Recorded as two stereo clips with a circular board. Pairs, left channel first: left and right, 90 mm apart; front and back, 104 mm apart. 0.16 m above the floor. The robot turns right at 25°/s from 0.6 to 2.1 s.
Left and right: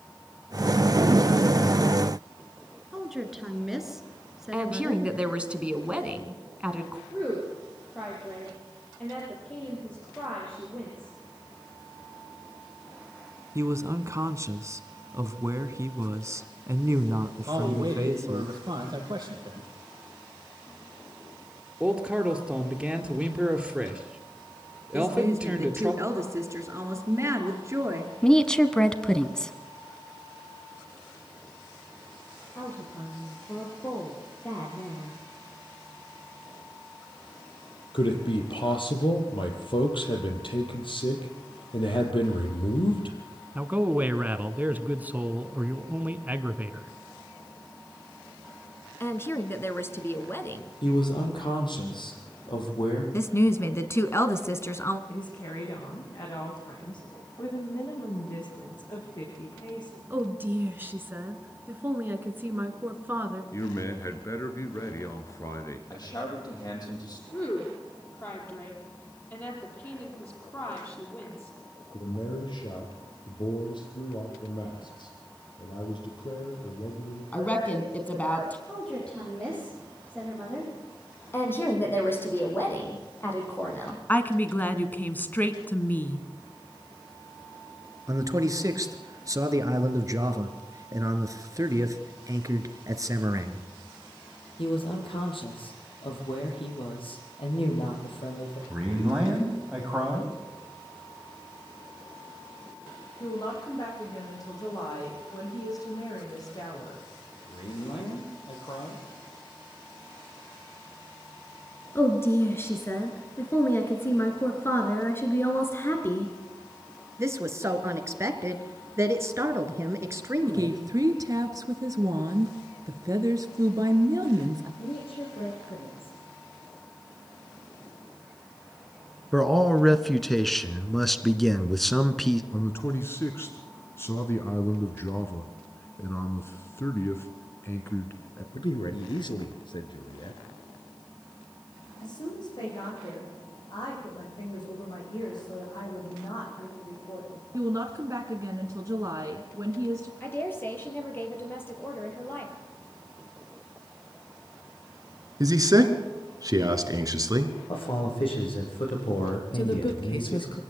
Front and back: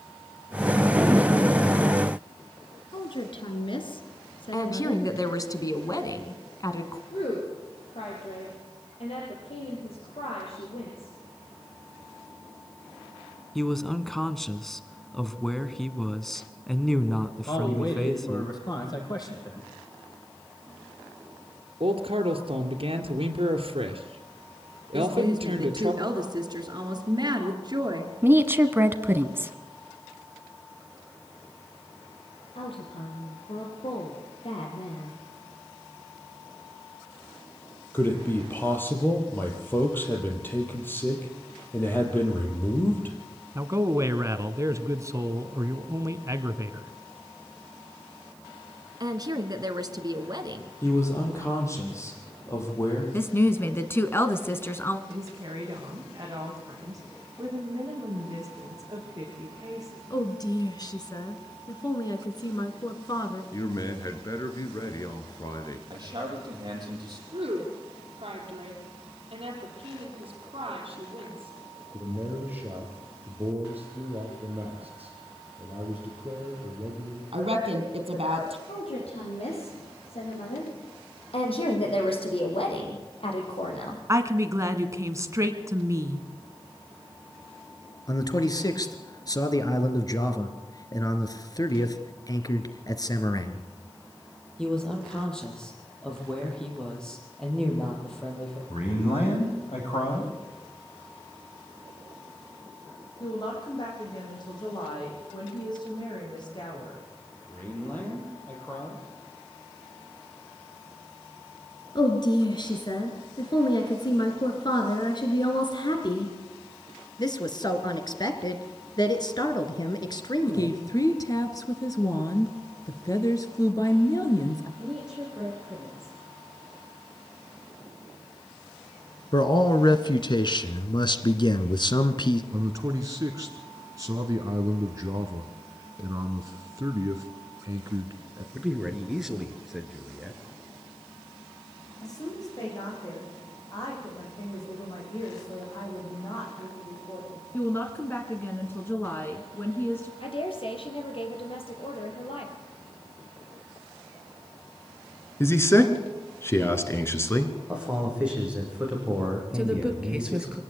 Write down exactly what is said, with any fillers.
Hold your tongue, miss. I am hearing that there was to be a wedding at a... True, cried Dre, and at the pain in his cry she winced. He was unconscious of where he was and knew not the friendly faces. For a response, I questioned him. Old Cardlestone began to whimper afresh. Elphin turned to two eldest sisters almost mad with joy. Miniature bread puddings. Out upon him for a full, bad man. Could it be possible my folks had been taken sick and had been removed? Now go away, Rattle. There's good soul, or you only aggravate her. And hearing that there was to be a wedding. He was unconscious of where... This news made the two eldest sisters always carried on, at all times, with a minimum distance of fifty paces. Oh dear, she said. If only I could see my poor father. You men had better be ready on Friday. I shouted to Hanson to screw, cried Dre, and at the pain of his cry she winced. With a merry shout, the boys threw off their masks, and I was declared a regular... I reckon it's about... Hold your tongue, miss, said her mother. And hearing that there was to be a wedding, added Coronel. I can be glad you came straight to me. On the twenty-sixth, saw the island of Java, and on the thirtieth, anchored at Samarang. He was unconscious of where he was, and knew not the friendly... Greenland? I cried. He will not come back again until July, when he is to marry Miss Dower. Greenland? I cried. Oh dear, she said. If only I could see my poor father, I should be almost happy. This was so unexpected that it startled him extremely. He gave three taps with his wand. The feathers flew by millions. Miniature bread puddings. For all refutation must begin with some peace. On the twenty-sixth, saw the island of Java, and on the thirtieth, anchored at... We'll be ready easily, said Juliet. As soon as they got there, I put my fingers over my ears so that I would not hear the reporting. He will not come back again until July, when he is to... I dare say she never gave a domestic order in her life. Is he sick? She asked anxiously. A fall of fishes and foot of pork. So the bookcase was cooked.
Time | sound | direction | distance
2.9 | a woman speaking | 5° right | 2.5 m
4.5 | a woman speaking | 20° right | 2 m
7.1 | a woman speaking | 15° left | 5.5 m
13.6 | a man speaking | 85° right | 1.3 m
17.5 | a man speaking | 45° right | 5.5 m
21.8 | a man speaking | 170° right | 2.5 m
24.9 | a woman speaking | 145° right | 2.5 m
28.2 | a woman speaking | 160° left | 1.1 m
32.5 | a woman speaking | 25° left | 4 m
37.9 | a man speaking | 70° left | 4 m
43.5 | a man speaking | 145° right | 1.2 m
49.0 | a woman speaking | 145° left | 1.8 m
50.8 | a man speaking | 60° left | 5.5 m
53.1 | a woman speaking | 50° left | 1.6 m
55.1 | a woman speaking | 125° left | 9.5 m
60.1 | a woman speaking | 30° right | 2.5 m
63.5 | a man speaking | 45° left | 2.5 m
65.9 | a man speaking | 135° left | 6.5 m
67.3 | a woman speaking | 145° left | 5 m
71.9 | a man speaking | 110° left | 4.5 m
77.3 | a woman speaking | 160° left | 4.5 m
78.7 | a woman speaking | 10° left | 7 m
81.3 | a woman speaking | 25° left | 6 m
84.1 | a woman speaking | 145° left | 1.7 m
88.1 | a man speaking | 45° right | 2.5 m
94.6 | a man speaking | 85° left | 5.5 m
98.7 | a man speaking | 5° right | 8.5 m
103.2 | a woman speaking | 45° left | 8.5 m
107.5 | a man speaking | 75° left | 5.5 m
112.0 | a woman speaking | 30° left | 3 m
117.2 | a woman speaking | 35° right | 2.5 m
120.5 | a woman speaking | 45° right | 2 m
124.8 | a woman speaking | 95° left | 7 m
129.3 | a man speaking | 5° left | 1.5 m
132.5 | a man speaking | 140° left | 1.6 m
138.5 | a man speaking | 95° left | 2.5 m
142.0 | a woman speaking | 55° left | 9.5 m
147.5 | a woman speaking | 60° right | 1.9 m
150.2 | a woman speaking | 25° left | 4 m
155.4 | a man speaking | 60° right | 2.5 m
157.7 | a man speaking | 100° left | 7.5 m
159.5 | a woman speaking | 100° left | 2.5 m